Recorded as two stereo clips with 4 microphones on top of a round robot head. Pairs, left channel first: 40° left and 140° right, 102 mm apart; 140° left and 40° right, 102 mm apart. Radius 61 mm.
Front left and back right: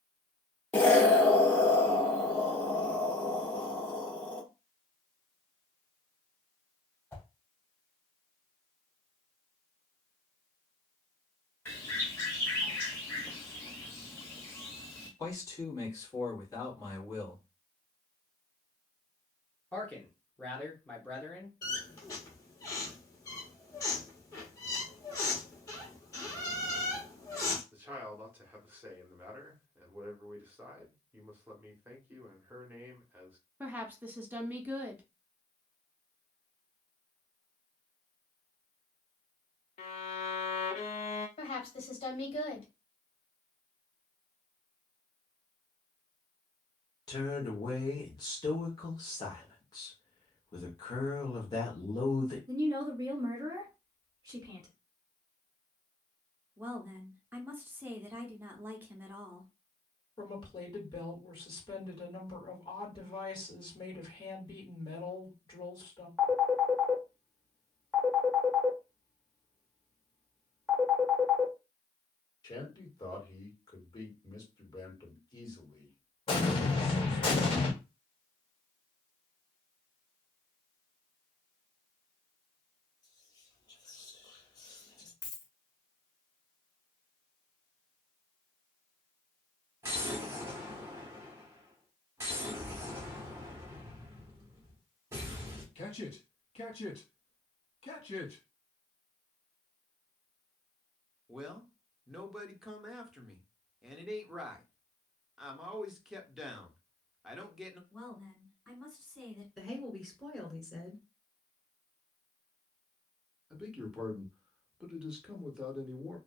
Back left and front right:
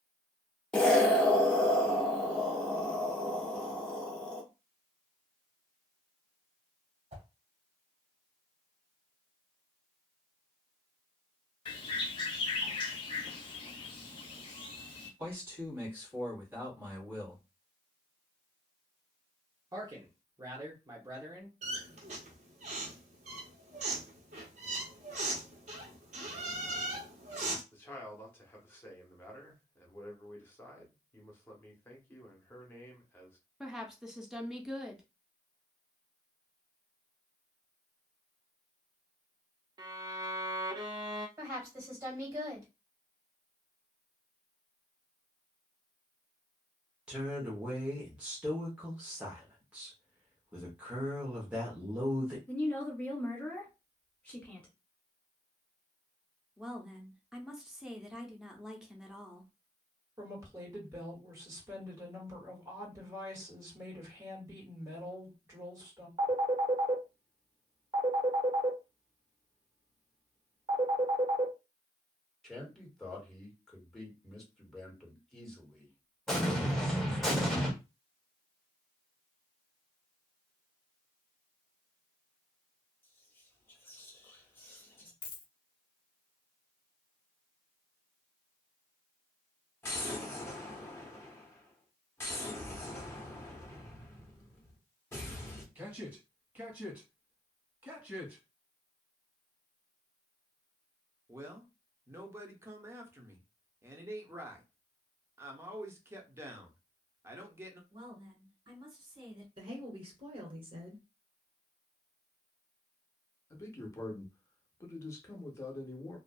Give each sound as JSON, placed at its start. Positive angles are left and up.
{"t": 0.7, "sound": "an explosion", "azimuth_deg": 75, "distance_m": 0.9}
{"t": 7.1, "sound": "a whoosh", "azimuth_deg": -30, "distance_m": 1.7}
{"t": 11.7, "sound": "a bird", "azimuth_deg": 105, "distance_m": 0.9}
{"t": 15.2, "sound": "a man speaking", "azimuth_deg": 15, "distance_m": 1.6}
{"t": 19.7, "sound": "a man speaking", "azimuth_deg": -30, "distance_m": 1.0}
{"t": 21.6, "sound": "a squeak", "azimuth_deg": -20, "distance_m": 1.2}
{"t": 27.7, "sound": "a man speaking", "azimuth_deg": 180, "distance_m": 1.0}
{"t": 33.6, "sound": "a woman speaking", "azimuth_deg": -115, "distance_m": 0.7}
{"t": 39.8, "sound": "a violin", "azimuth_deg": 15, "distance_m": 0.5}
{"t": 41.4, "sound": "a woman speaking", "azimuth_deg": 20, "distance_m": 1.8}
{"t": 47.1, "sound": "a woman speaking", "azimuth_deg": 30, "distance_m": 0.9}
{"t": 52.5, "sound": "a woman speaking", "azimuth_deg": -155, "distance_m": 1.6}
{"t": 56.6, "sound": "a woman speaking", "azimuth_deg": -115, "distance_m": 0.8}
{"t": 60.2, "sound": "a woman speaking", "azimuth_deg": 15, "distance_m": 1.8}
{"t": 66.2, "sound": "a phone ringing", "azimuth_deg": -35, "distance_m": 1.2}
{"t": 72.4, "sound": "a man speaking", "azimuth_deg": 55, "distance_m": 1.5}
{"t": 76.3, "sound": "an explosion", "azimuth_deg": 50, "distance_m": 1.3}
{"t": 83.0, "sound": "whispering", "azimuth_deg": 75, "distance_m": 1.1}
{"t": 85.2, "sound": "a dropped coin", "azimuth_deg": 95, "distance_m": 1.0}
{"t": 89.8, "sound": "an explosion", "azimuth_deg": 180, "distance_m": 1.2}
{"t": 95.8, "sound": "a man speaking", "azimuth_deg": 35, "distance_m": 1.7}
{"t": 101.3, "sound": "a man speaking", "azimuth_deg": -60, "distance_m": 0.8}
{"t": 107.9, "sound": "a woman speaking", "azimuth_deg": -35, "distance_m": 2.0}
{"t": 109.6, "sound": "a woman speaking", "azimuth_deg": -45, "distance_m": 1.7}
{"t": 113.5, "sound": "a man speaking", "azimuth_deg": 145, "distance_m": 0.8}